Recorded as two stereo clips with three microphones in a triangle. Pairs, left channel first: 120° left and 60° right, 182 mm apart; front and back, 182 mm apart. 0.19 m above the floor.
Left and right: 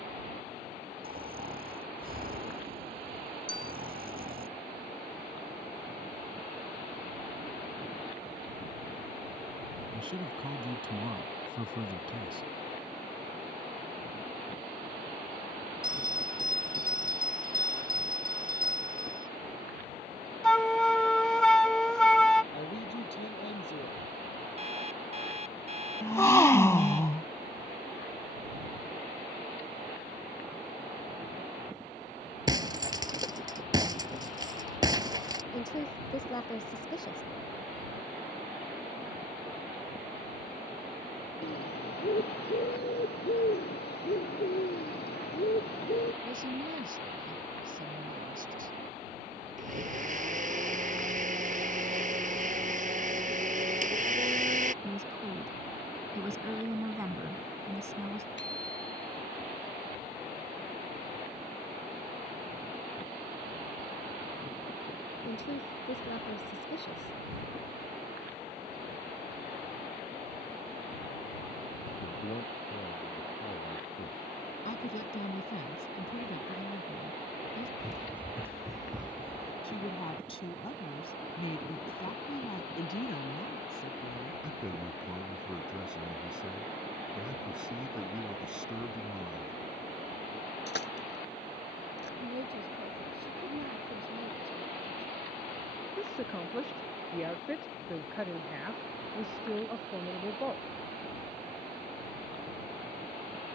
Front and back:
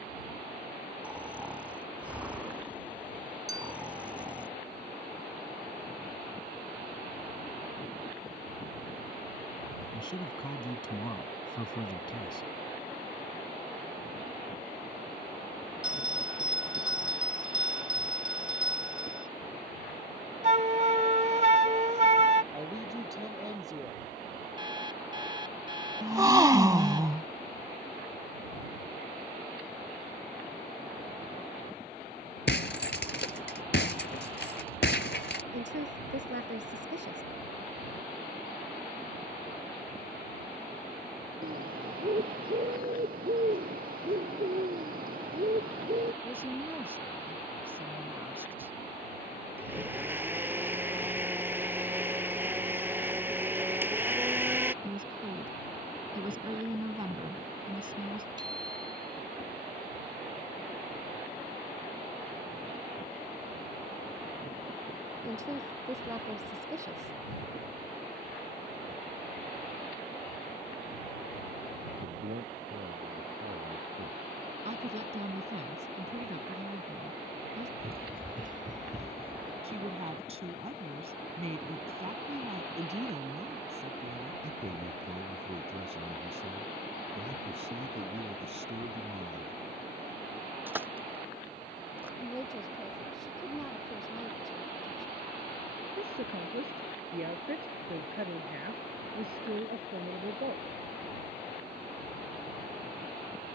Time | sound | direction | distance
1.0 | snoring | 95° right | ?
3.5 | a clink | 25° right | ?
9.9 | a man speaking | 35° right | ?
15.8 | a bell | 95° right | ?
20.4 | a flute | 155° right | ?
22.5 | a woman speaking | 110° left | ?
24.6 | an alarm clock | 115° right | ?
26.0 | a gasp | 165° left | ?
32.5 | breaking glass | 5° left | ?
35.5 | a woman speaking | 170° right | ?
41.4 | a bird | 145° left | ?
46.2 | a woman speaking | 100° right | ?
49.6 | a blender | 100° right | ?
54.8 | a woman speaking | 130° right | ?
58.4 | a bicycle bell | 115° left | ?
65.2 | a woman speaking | 105° left | ?
72.0 | a man speaking | 165° left | ?
74.7 | a woman speaking | 145° left | ?
77.8 | running footsteps | 150° right | ?
79.6 | a woman speaking | 155° left | ?
82.8 | a woman speaking | 135° left | ?
84.4 | a man speaking | 145° right | ?
90.7 | crushing | 100° left | ?
92.2 | a woman speaking | 85° right | ?
96.0 | a woman speaking | 145° right | ?